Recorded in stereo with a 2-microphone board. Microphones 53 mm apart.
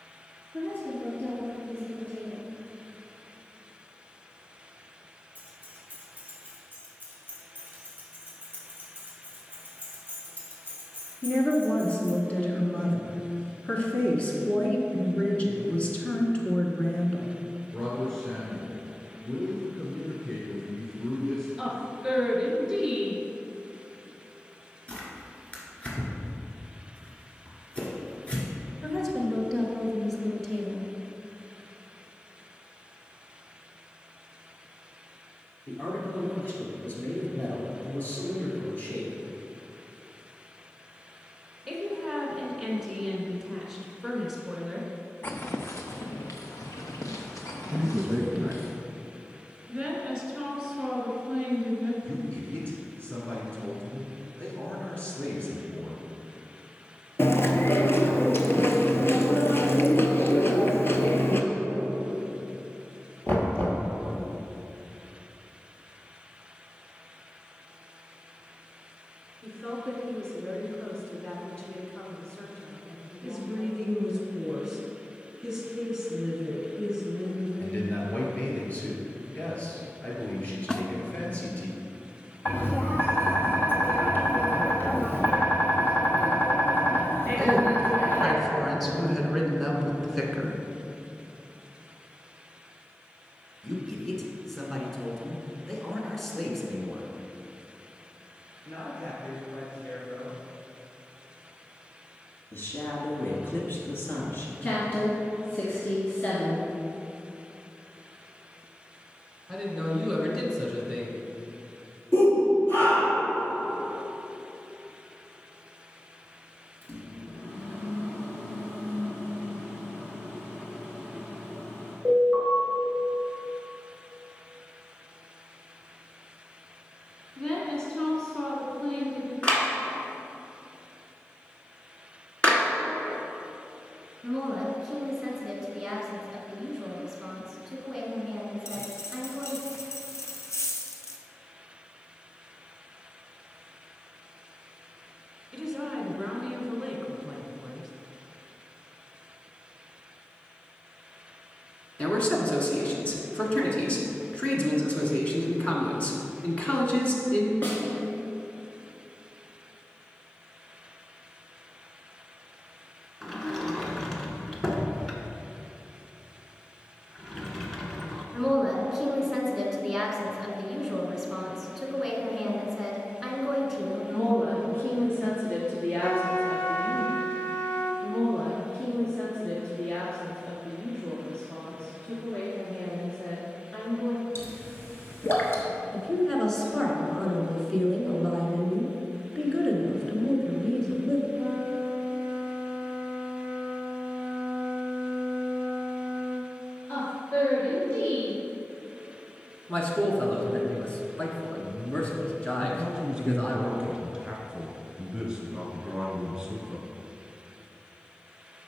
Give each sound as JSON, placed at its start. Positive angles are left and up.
{"t": 0.5, "sound": "a woman speaking", "side_deg": 30, "distance_m": 1.6}
{"t": 5.3, "sound": "keys jangling", "side_deg": 35, "distance_m": 2.0}
{"t": 11.2, "sound": "a woman speaking", "side_deg": 25, "distance_m": 1.2}
{"t": 17.7, "sound": "a man speaking", "side_deg": 10, "distance_m": 1.4}
{"t": 21.6, "sound": "a woman speaking", "side_deg": -10, "distance_m": 2.0}
{"t": 24.9, "sound": "tearing paper", "side_deg": 25, "distance_m": 1.5}
{"t": 28.8, "sound": "a woman speaking", "side_deg": 0, "distance_m": 1.3}
{"t": 35.7, "sound": "a man speaking", "side_deg": 35, "distance_m": 2.5}
{"t": 41.7, "sound": "a woman speaking", "side_deg": -5, "distance_m": 1.2}
{"t": 45.2, "sound": "footsteps", "side_deg": 35, "distance_m": 0.5}
{"t": 47.7, "sound": "a man speaking", "side_deg": -25, "distance_m": 1.2}
{"t": 49.7, "sound": "a woman speaking", "side_deg": -5, "distance_m": 1.6}
{"t": 52.0, "sound": "a man speaking", "side_deg": 25, "distance_m": 1.6}
{"t": 57.2, "sound": "chewing", "side_deg": 50, "distance_m": 0.5}
{"t": 63.3, "sound": "knocking", "side_deg": 45, "distance_m": 1.7}
{"t": 69.4, "sound": "a woman speaking", "side_deg": 20, "distance_m": 1.5}
{"t": 73.2, "sound": "a woman speaking", "side_deg": -5, "distance_m": 1.7}
{"t": 77.6, "sound": "a man speaking", "side_deg": 30, "distance_m": 1.9}
{"t": 80.7, "sound": "a splash", "side_deg": 15, "distance_m": 0.5}
{"t": 82.5, "sound": "tapping", "side_deg": 40, "distance_m": 1.1}
{"t": 87.4, "sound": "a woman speaking", "side_deg": 0, "distance_m": 1.1}
{"t": 93.6, "sound": "a man speaking", "side_deg": 5, "distance_m": 1.2}
{"t": 98.7, "sound": "a man speaking", "side_deg": 30, "distance_m": 2.0}
{"t": 102.5, "sound": "a woman speaking", "side_deg": 45, "distance_m": 1.7}
{"t": 104.6, "sound": "a woman speaking", "side_deg": 35, "distance_m": 1.4}
{"t": 109.5, "sound": "a man speaking", "side_deg": 0, "distance_m": 1.5}
{"t": 112.1, "sound": "a shout", "side_deg": 45, "distance_m": 2.0}
{"t": 116.8, "sound": "a microwave", "side_deg": 35, "distance_m": 1.7}
{"t": 122.0, "sound": "an alarm", "side_deg": 10, "distance_m": 2.0}
{"t": 127.4, "sound": "a woman speaking", "side_deg": 15, "distance_m": 1.1}
{"t": 129.4, "sound": "a clap", "side_deg": 25, "distance_m": 1.5}
{"t": 134.2, "sound": "a woman speaking", "side_deg": -5, "distance_m": 1.4}
{"t": 138.7, "sound": "a dropped coin", "side_deg": 65, "distance_m": 0.7}
{"t": 145.5, "sound": "a woman speaking", "side_deg": -10, "distance_m": 1.1}
{"t": 152.0, "sound": "a man speaking", "side_deg": 25, "distance_m": 1.1}
{"t": 157.6, "sound": "a snare drum", "side_deg": 40, "distance_m": 1.3}
{"t": 163.2, "sound": "a sliding door", "side_deg": 5, "distance_m": 0.9}
{"t": 168.3, "sound": "a woman speaking", "side_deg": -5, "distance_m": 1.1}
{"t": 174.1, "sound": "a woman speaking", "side_deg": 45, "distance_m": 2.5}
{"t": 176.0, "sound": "a trumpet", "side_deg": 30, "distance_m": 0.6}
{"t": 178.0, "sound": "a woman speaking", "side_deg": 30, "distance_m": 1.5}
{"t": 184.3, "sound": "a pop", "side_deg": 45, "distance_m": 1.0}
{"t": 185.9, "sound": "a woman speaking", "side_deg": 10, "distance_m": 1.3}
{"t": 191.3, "sound": "a flute", "side_deg": -30, "distance_m": 0.7}
{"t": 196.9, "sound": "a woman speaking", "side_deg": 45, "distance_m": 1.6}
{"t": 199.7, "sound": "a man speaking", "side_deg": 25, "distance_m": 1.1}
{"t": 202.6, "sound": "a man speaking", "side_deg": -15, "distance_m": 1.3}